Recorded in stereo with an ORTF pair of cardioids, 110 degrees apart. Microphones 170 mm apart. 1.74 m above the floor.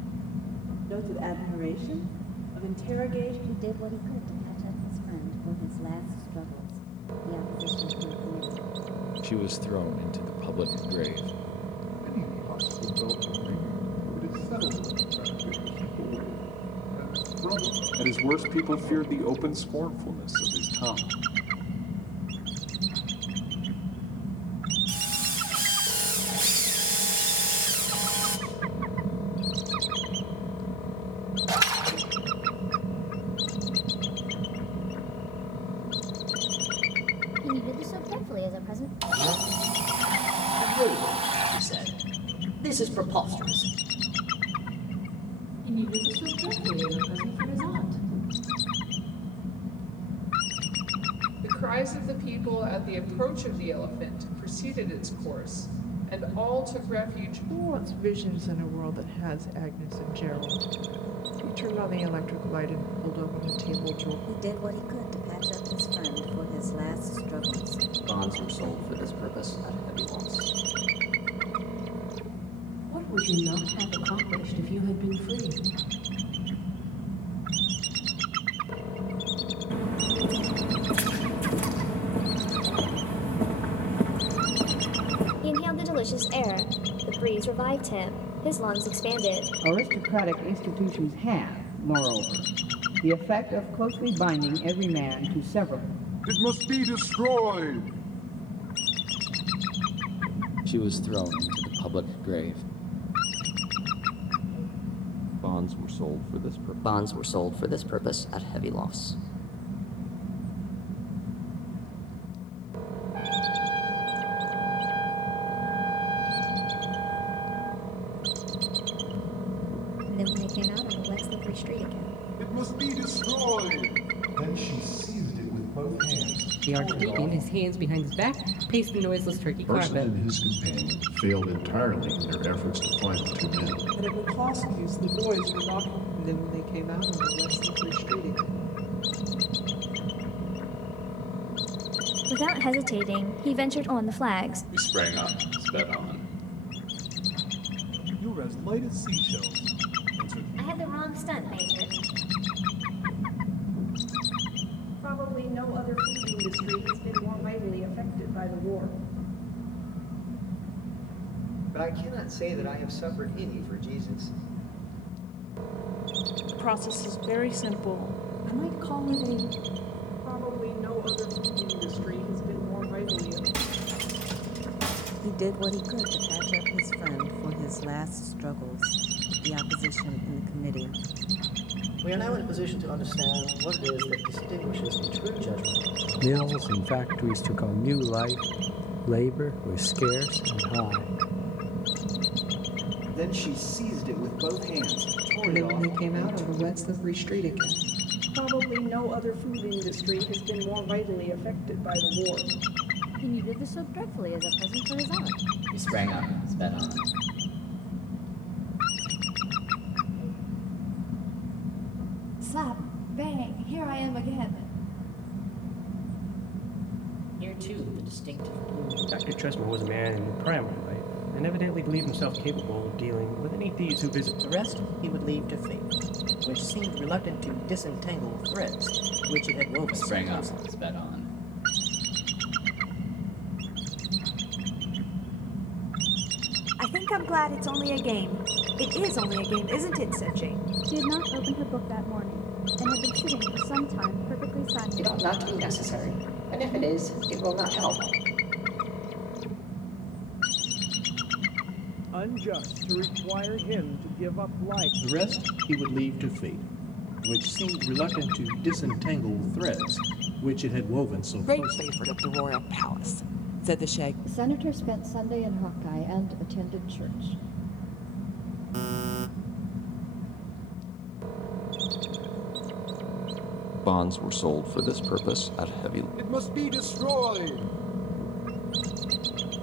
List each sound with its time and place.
0.9 s a woman speaking: 25° right, 3 m; by 3.4 s 65° right, 4.5 m
3.5 s a woman speaking: 55° right, 2.0 m
9.2 s a man speaking: 60° left, 0.6 m
12.0 s a man speaking: 65° right, 3.5 m
18.0 s a man speaking: 20° right, 2 m
24.9 s a drill: 55° right, 2 m
31.5 s a splash: 20° right, 1.6 m
37.4 s a woman speaking: 20° right, 1.8 m
39.0 s a blender: 35° right, 0.9 m
40.6 s a man speaking: 45° right, 4.5 m
45.6 s a woman speaking: 25° right, 9.5 m
51.4 s a woman speaking: 70° right, 6 m
57.5 s a woman speaking: 65° right, 1.3 m
64.3 s a woman speaking: 15° right, 2 m
68.1 s a man speaking: 55° right, 4.5 m
72.9 s a woman speaking: 70° right, 9 m
79.7 s footsteps: 55° right, 8 m
85.4 s a woman speaking: 35° left, 1.2 m
89.6 s a man speaking: 45° right, 1.4 m
96.3 s a man speaking: 10° right, 1.3 m
100.7 s a man speaking: 25° left, 0.9 m
105.4 s a man speaking: 40° right, 0.5 m
106.8 s a man speaking: 30° left, 1.1 m
113.1 s a trumpet: 65° right, 5 m
120.1 s a woman speaking: 55° right, 1.3 m
122.4 s a man speaking: 55° right, 5 m
124.3 s a man speaking: 30° right, 9 m
126.7 s a man speaking: 60° right, 1.0 m
129.7 s a man speaking: 65° right, 3.5 m
134.0 s a woman speaking: 50° right, 4 m
136.1 s a woman speaking: 60° right, 3.5 m
142.3 s a woman speaking: straight ahead, 1.0 m
144.7 s a man speaking: 60° right, 4.5 m
148.2 s a man speaking: 30° right, 2 m
150.6 s a woman speaking: 40° right, 7 m
155.0 s a woman speaking: 65° right, 9 m
161.7 s a man speaking: 65° right, 6 m
166.5 s a woman speaking: 55° left, 1.0 m
168.5 s a woman speaking: 30° right, 3 m
170.2 s a woman speaking: 30° right, 5.5 m
173.5 s breaking glass: 45° right, 6 m
175.2 s a woman speaking: 15° right, 0.8 m
182.0 s a man speaking: 35° right, 6 m
186.2 s a man speaking: 15° left, 0.5 m
193.1 s a man speaking: 40° right, 5 m
195.4 s a woman speaking: 65° right, 4 m
198.4 s a woman speaking: 45° right, 3 m
203.2 s a woman speaking: 15° left, 1.0 m
205.7 s a man speaking: 50° right, 4.5 m
212.4 s a woman speaking: 40° right, 4 m
217.4 s a man speaking: 45° right, 7 m
219.1 s a man speaking: 60° right, 1.8 m
224.4 s a man speaking: 15° right, 1.7 m
229.9 s a man speaking: 55° right, 2 m
236.8 s a woman speaking: 15° right, 1.2 m
240.9 s a woman speaking: 15° right, 0.7 m
245.0 s a man speaking: 45° right, 8 m
252.1 s a woman speaking: 45° right, 0.5 m
255.0 s a man speaking: straight ahead, 1.3 m
261.5 s a woman speaking: 35° left, 0.5 m
264.2 s a woman speaking: 45° right, 0.9 m
268.7 s a buzzer: 45° right, 0.7 m
273.9 s a man speaking: 30° left, 0.7 m
276.2 s a man speaking: 35° right, 1.0 m